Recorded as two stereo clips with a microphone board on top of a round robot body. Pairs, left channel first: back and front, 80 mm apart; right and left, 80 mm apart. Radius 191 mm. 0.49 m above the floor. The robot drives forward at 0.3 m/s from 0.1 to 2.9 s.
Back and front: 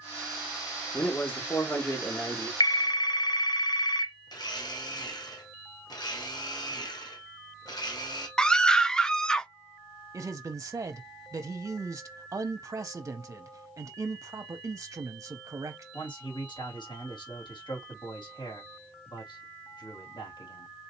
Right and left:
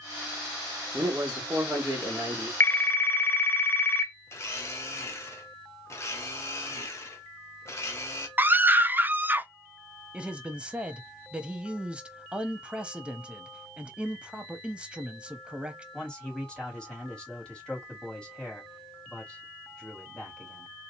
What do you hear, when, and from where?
0.9 s a man speaking: 135° left, 1.5 m; by 2.5 s 155° left, 1.7 m
2.6 s a phone ringing: 150° right, 0.5 m; by 4.1 s 155° right, 0.6 m
4.3 s a blender: 145° right, 1.2 m
8.4 s a scream: 110° left, 0.7 m
10.1 s a man speaking: 20° left, 0.8 m
15.9 s a man speaking: 170° right, 3 m